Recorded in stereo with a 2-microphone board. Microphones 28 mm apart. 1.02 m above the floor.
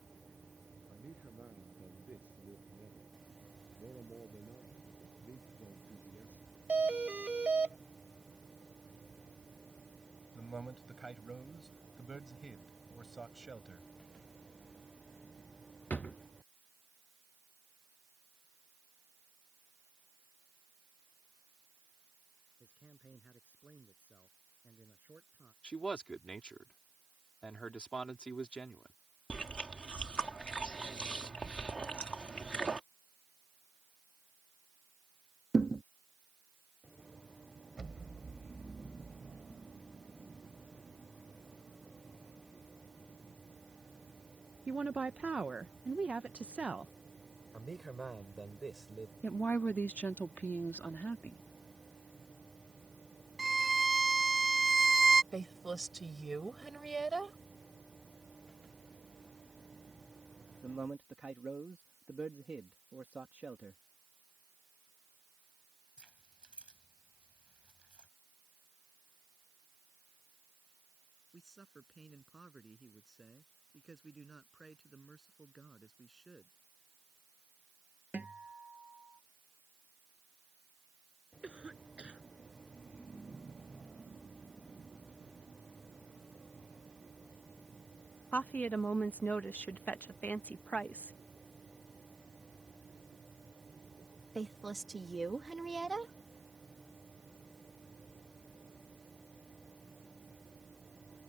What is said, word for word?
Anita Mann does this with never. One or more than others. These don't do together. The moment the kite rose, the birds hid or sought shelter. His campaign had explained itself, and in a short time... She was good-natured, and her despondency was genuine. You want to buy power, and we have it to sell. A meeker man than this lived. Yet why were these gentle beings unhappy? Faithless to you, Henrietta? The moment the kite rose, the birds hid or sought shelter. We suffer pain and poverty, he would say, because we do not pray to the merciful God as we should. Coffee at a moment's notice should fetch a fancy price. Faithless to you, Henrietta?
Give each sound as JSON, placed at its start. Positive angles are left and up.
{"t": 0.9, "sound": "a man speaking", "side_deg": -85}
{"t": 6.7, "sound": "a doorbell", "side_deg": -55}
{"t": 10.3, "sound": "a man speaking", "side_deg": -20}
{"t": 15.9, "sound": "a drawer", "side_deg": 70}
{"t": 22.6, "sound": "a man speaking", "side_deg": -85}
{"t": 25.6, "sound": "a man speaking", "side_deg": 40}
{"t": 29.3, "sound": "chewing", "side_deg": 40}
{"t": 35.5, "sound": "a thud", "side_deg": -15}
{"t": 37.8, "sound": "an explosion", "side_deg": -30}
{"t": 44.7, "sound": "a woman speaking", "side_deg": -45}
{"t": 47.5, "sound": "a man speaking", "side_deg": 0}
{"t": 49.2, "sound": "a woman speaking", "side_deg": 70}
{"t": 53.4, "sound": "a violin", "side_deg": 10}
{"t": 55.3, "sound": "a woman speaking", "side_deg": -5}
{"t": 60.6, "sound": "a man speaking", "side_deg": -75}
{"t": 66.0, "sound": "keys jangling", "side_deg": -40}
{"t": 71.3, "sound": "a man speaking", "side_deg": 5}
{"t": 78.1, "sound": "a guitar", "side_deg": -55}
{"t": 81.4, "sound": "a cough", "side_deg": -45}
{"t": 88.3, "sound": "a woman speaking", "side_deg": 70}
{"t": 94.3, "sound": "a woman speaking", "side_deg": 20}